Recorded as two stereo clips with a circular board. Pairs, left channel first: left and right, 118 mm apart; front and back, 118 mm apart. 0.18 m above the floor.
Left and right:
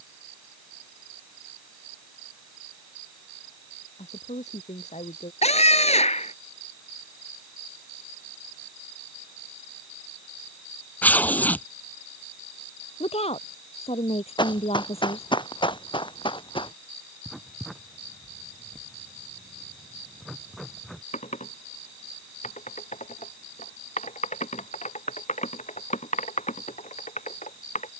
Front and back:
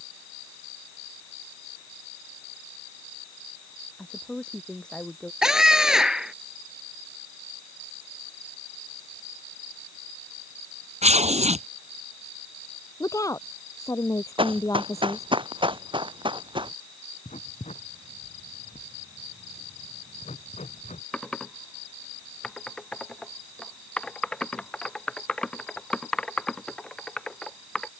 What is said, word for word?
I suppose he thinks I would go... Look out! Suddenly exclaimed the officer.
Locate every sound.
4.0 s a woman speaking: 85° left
5.4 s a scream: 95° left
11.0 s tearing paper: 165° left
13.0 s a woman speaking: 60° left
14.4 s running footsteps: 140° left; by 16.7 s 135° left
17.2 s writing: straight ahead
21.1 s typing on a keyboard: 85° left